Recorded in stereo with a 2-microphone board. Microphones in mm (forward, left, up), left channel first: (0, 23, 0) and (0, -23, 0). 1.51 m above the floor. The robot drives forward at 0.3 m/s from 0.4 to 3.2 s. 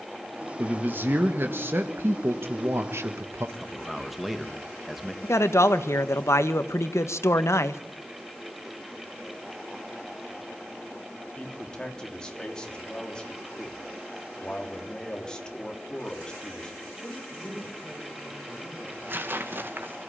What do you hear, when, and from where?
0.6 s a man speaking: 40° right (ahead or behind), 1.8 m; by 3.5 s 60° right (ahead or behind), 1.3 m
3.6 s a man speaking: centre (ahead or behind), 2.5 m
5.2 s a man speaking: 75° left (ahead or behind), 1.3 m
11.4 s a man speaking: 15° left (ahead or behind), 3.5 m
17.0 s a woman speaking: 25° left (ahead or behind), 7.5 m
18.9 s tearing paper: 45° right (ahead or behind), 2.0 m